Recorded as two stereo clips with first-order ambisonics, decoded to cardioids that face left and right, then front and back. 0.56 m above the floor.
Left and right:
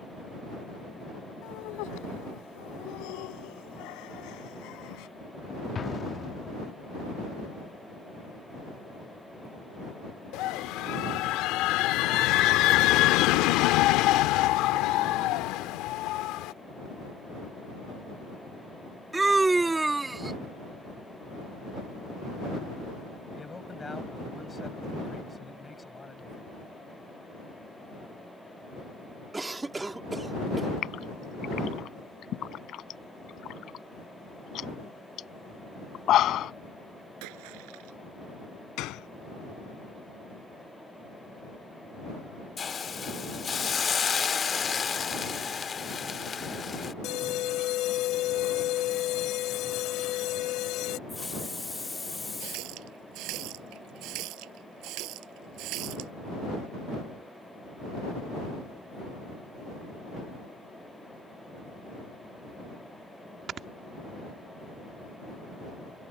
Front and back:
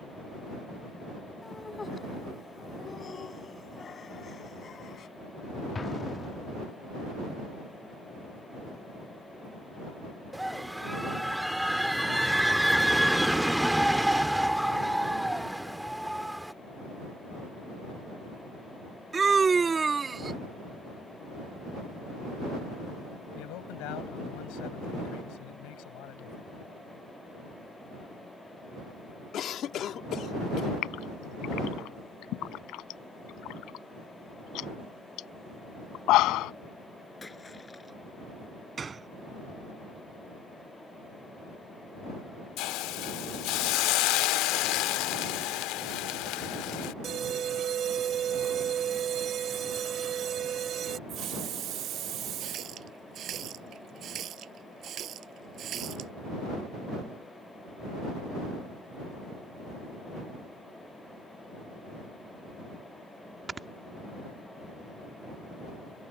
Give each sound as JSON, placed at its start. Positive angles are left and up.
{"t": 1.4, "sound": "laughter", "azimuth_deg": 80}
{"t": 5.8, "sound": "an explosion", "azimuth_deg": 55}
{"t": 10.3, "sound": "a scream", "azimuth_deg": 95}
{"t": 19.1, "sound": "a scream", "azimuth_deg": -145}
{"t": 23.4, "sound": "a man speaking", "azimuth_deg": 10}
{"t": 29.3, "sound": "a cough", "azimuth_deg": -15}
{"t": 30.8, "sound": "a gasp", "azimuth_deg": 40}
{"t": 37.2, "sound": "a splash", "azimuth_deg": -80}
{"t": 38.8, "sound": "a gunshot", "azimuth_deg": 110}
{"t": 42.6, "sound": "a hiss", "azimuth_deg": 20}
{"t": 47.0, "sound": "an alarm", "azimuth_deg": 125}
{"t": 51.1, "sound": "a hiss", "azimuth_deg": 165}
{"t": 52.4, "sound": "a running tap", "azimuth_deg": -125}
{"t": 63.5, "sound": "snoring", "azimuth_deg": -115}